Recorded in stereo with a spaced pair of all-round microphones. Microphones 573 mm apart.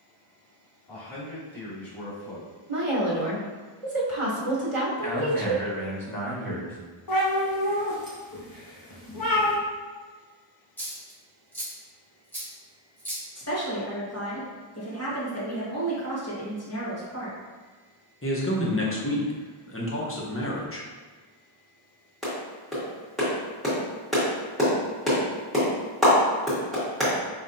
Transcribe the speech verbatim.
A hundred theories were afloat. My Eleanor, is it possible to doubt the nature? Alexander reigns nine years. Especially, I replied, if it happens that we have only crossed it in its narrowest part. He is coming next week, and talks of marriage.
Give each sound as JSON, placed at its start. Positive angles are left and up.
{"t": 0.9, "sound": "a man speaking", "side_deg": 40, "distance_m": 1.9}
{"t": 2.7, "sound": "a woman speaking", "side_deg": -55, "distance_m": 1.3}
{"t": 5.0, "sound": "a man speaking", "side_deg": 30, "distance_m": 1.1}
{"t": 7.1, "sound": "a cat meowing", "side_deg": 35, "distance_m": 1.0}
{"t": 10.8, "sound": "a dropped coin", "side_deg": 5, "distance_m": 1.2}
{"t": 13.3, "sound": "a woman speaking", "side_deg": 25, "distance_m": 1.4}
{"t": 18.2, "sound": "a man speaking", "side_deg": 20, "distance_m": 0.9}
{"t": 22.2, "sound": "a clap", "side_deg": 0, "distance_m": 1.9}